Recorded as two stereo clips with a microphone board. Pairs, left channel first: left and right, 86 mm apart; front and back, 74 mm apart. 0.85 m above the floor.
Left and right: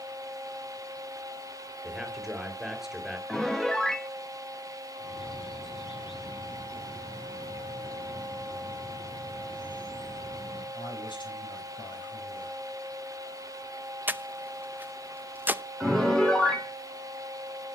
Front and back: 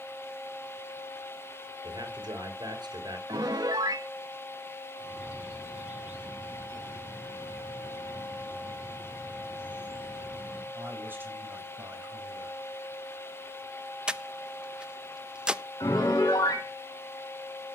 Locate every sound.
1.8 s a man speaking: straight behind, 4.5 m
3.3 s a piano: 175° left, 0.7 m
5.0 s a bird: 105° left, 6.5 m
10.7 s a man speaking: 115° left, 4 m
14.1 s breathing: 120° right, 0.6 m
15.8 s a piano: 10° left, 3 m